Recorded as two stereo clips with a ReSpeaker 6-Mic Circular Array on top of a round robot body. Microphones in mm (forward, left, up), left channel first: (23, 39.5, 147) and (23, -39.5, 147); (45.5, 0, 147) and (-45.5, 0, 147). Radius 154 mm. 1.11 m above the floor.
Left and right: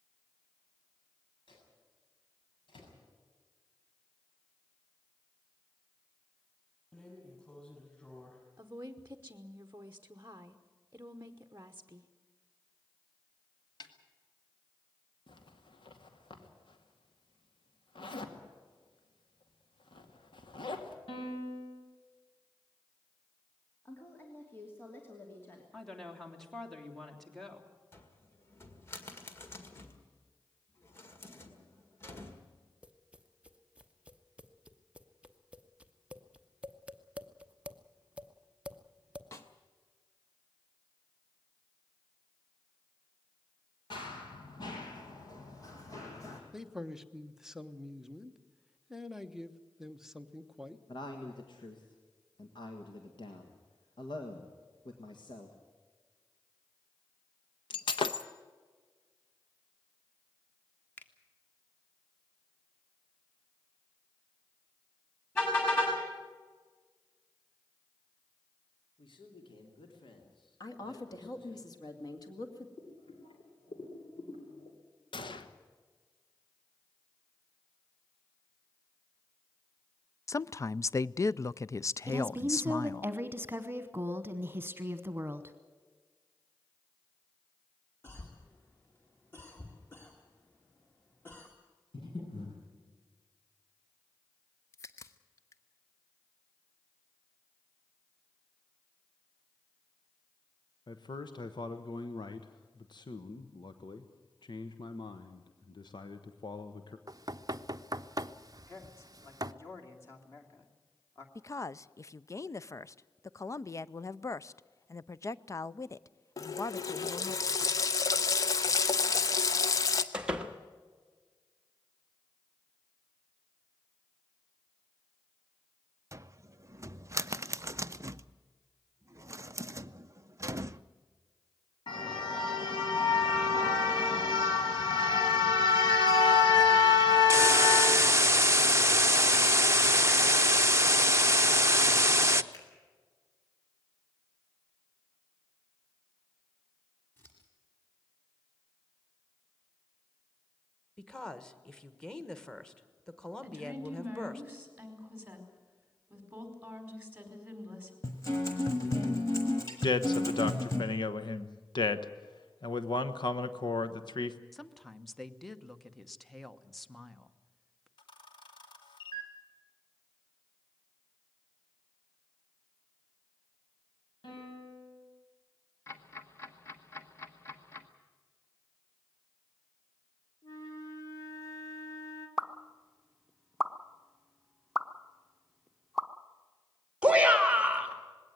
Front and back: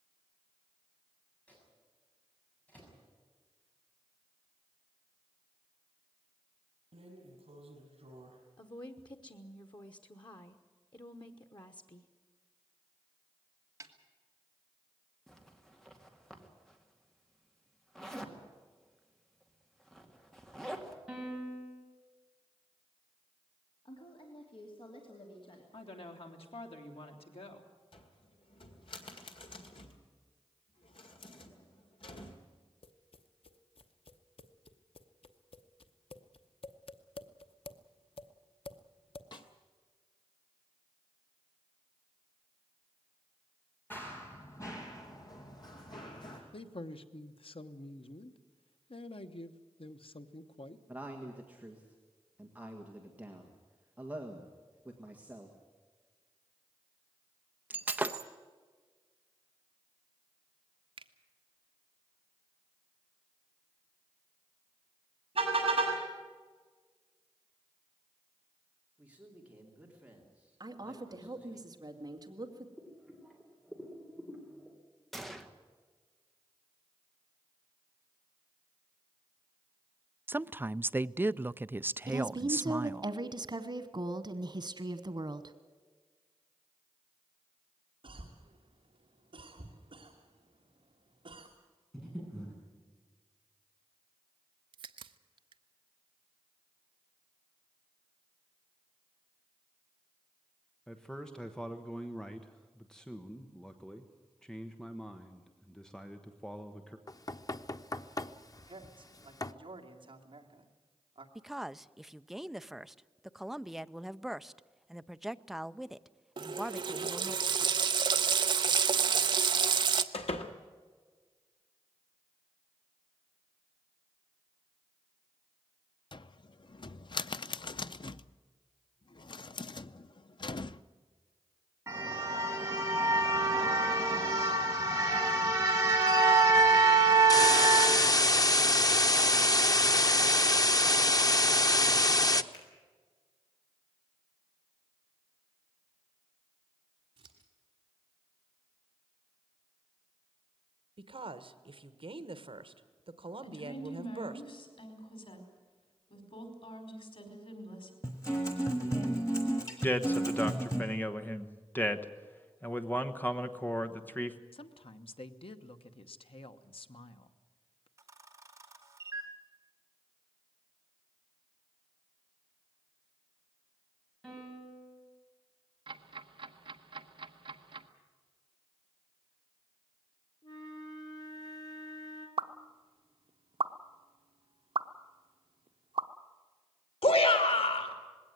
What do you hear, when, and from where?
1.5 s a microwave: 75° left, 7 m
6.9 s a drawer: 170° left, 6.5 m
8.6 s a woman speaking: 30° right, 1.2 m
13.8 s a snare drum: 120° left, 1.7 m
15.3 s a zipper: 85° left, 2.5 m
21.1 s a piano: 95° left, 4 m
23.9 s a woman speaking: 30° left, 3 m
25.7 s a woman speaking: 5° left, 3.5 m
27.9 s a cupboard door: 30° left, 1.9 m
32.8 s tapping: 15° right, 1.0 m
39.3 s a snare drum: 40° left, 0.7 m
43.9 s running footsteps: 70° left, 1.9 m; by 46.4 s 40° left, 3 m
46.5 s a man speaking: 5° right, 1.2 m
50.9 s a man speaking: 105° left, 2 m
57.7 s breaking glass: 105° left, 0.6 m
61.0 s a finger snap: 160° left, 1.4 m
65.3 s a car horn: 155° left, 8.5 m
69.0 s a man speaking: 105° left, 3 m
70.6 s a woman speaking: 130° left, 2.5 m
72.8 s boiling: 90° left, 3.5 m
75.1 s a gunshot: 90° left, 1.5 m
80.3 s a woman speaking: 120° left, 0.5 m
82.1 s a woman speaking: 150° right, 1.1 m
88.0 s a cough: 155° left, 1.9 m
91.9 s breathing: 90° left, 8.5 m
94.7 s a crack: 145° left, 0.6 m
100.9 s a man speaking: 85° left, 1.3 m
107.1 s knocking: 50° right, 0.7 m
108.5 s a man speaking: 150° left, 2.5 m
111.3 s a woman speaking: 95° left, 0.7 m
116.4 s a running tap: 140° left, 0.5 m
120.1 s a door slam: 10° right, 1.3 m
126.1 s a cupboard door: 35° right, 0.5 m
131.9 s a car horn: 115° left, 4 m
137.3 s a hiss: 40° right, 0.9 m
142.5 s a finger snap: 45° left, 8.5 m
147.2 s scissors: 160° left, 1.3 m
151.0 s a woman speaking: 170° left, 1.5 m
153.4 s a woman speaking: 15° right, 4.5 m
158.0 s a guitar: 50° left, 1.0 m
159.8 s a man speaking: 70° left, 1.2 m
164.5 s a woman speaking: straight ahead, 1.2 m
168.0 s a camera shutter: 120° left, 1.4 m
174.2 s a piano: 90° left, 7.5 m
175.9 s ticking: 150° left, 1.1 m
180.4 s a flute: 45° left, 3 m
182.4 s a pop: 175° right, 0.9 m
187.0 s a shout: 15° right, 2 m